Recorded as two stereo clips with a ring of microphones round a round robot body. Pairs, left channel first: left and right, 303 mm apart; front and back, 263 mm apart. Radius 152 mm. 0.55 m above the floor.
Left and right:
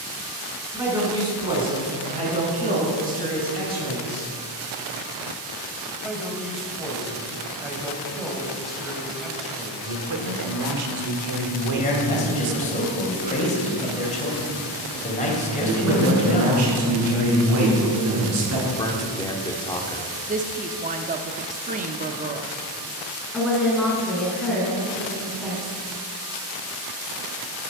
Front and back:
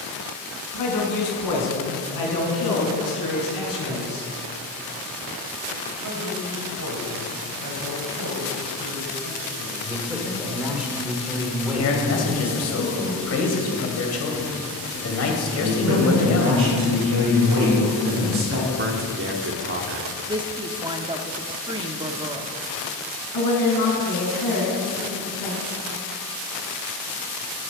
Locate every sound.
0.7 s a man speaking: 10° right, 4.5 m; by 4.3 s 30° right, 6 m
6.0 s a man speaking: straight behind, 4 m
9.8 s a man speaking: 95° right, 1.8 m
11.7 s a man speaking: 25° left, 3 m
15.6 s a man speaking: 130° right, 5.5 m
18.8 s a man speaking: 165° left, 1.6 m
20.3 s a woman speaking: 125° right, 0.7 m
23.3 s a woman speaking: straight ahead, 5 m